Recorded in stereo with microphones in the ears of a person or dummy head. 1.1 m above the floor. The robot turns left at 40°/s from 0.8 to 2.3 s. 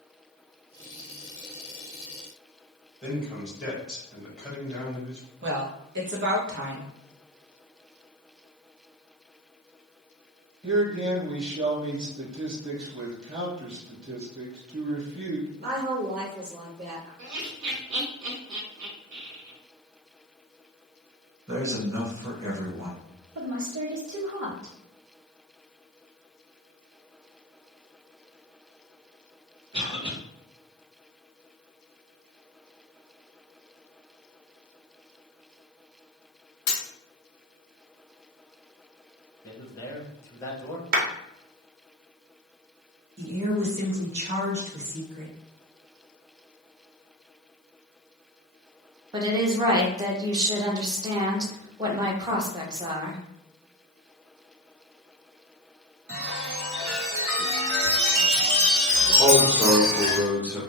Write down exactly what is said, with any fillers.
Then comes debt and the cutting down of his... Well, it's about time. Here again, we shall meet statistics with counter-statistics to refute. My whole life was like that. There's enough for everyone. But mustard is too hot. It was there, through that door. The air was simply charged with secret. But it is right that you should understand what my prospects are. All powerful roads have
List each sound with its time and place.
3.0 s a man speaking: centre (ahead or behind), 1.3 m
5.4 s a woman speaking: 55° right (ahead or behind), 0.8 m
10.6 s a man speaking: 30° right (ahead or behind), 1.2 m
15.6 s a woman speaking: 40° right (ahead or behind), 1.2 m
17.2 s laughter: 75° right (ahead or behind), 1.1 m
21.5 s a man speaking: 20° right (ahead or behind), 1.3 m
23.4 s a woman speaking: 65° right (ahead or behind), 1.0 m
29.7 s a cough: 25° right (ahead or behind), 1.2 m
36.7 s a dropped coin: 55° left (ahead or behind), 1.1 m
39.4 s a man speaking: 15° left (ahead or behind), 0.7 m
40.9 s a clap: 50° right (ahead or behind), 0.9 m
43.2 s a woman speaking: 30° right (ahead or behind), 0.7 m
49.1 s a woman speaking: 25° right (ahead or behind), 0.6 m
56.1 s a chime: 80° right, 1.3 m
59.2 s a man speaking: 5° right (ahead or behind), 0.8 m